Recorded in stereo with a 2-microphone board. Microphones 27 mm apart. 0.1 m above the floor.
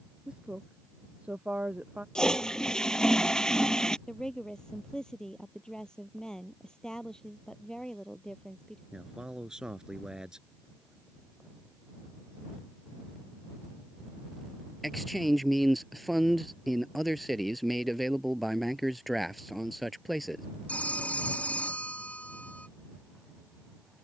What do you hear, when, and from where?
0.3 s a woman speaking: 40° right (ahead or behind); by 2.0 s 50° right (ahead or behind)
2.1 s a toilet flushing: 25° left (ahead or behind)
4.1 s a woman speaking: 25° left (ahead or behind)
8.9 s a man speaking: 25° right (ahead or behind)
14.8 s a man speaking: 5° left (ahead or behind)
20.7 s a phone ringing: 55° left (ahead or behind)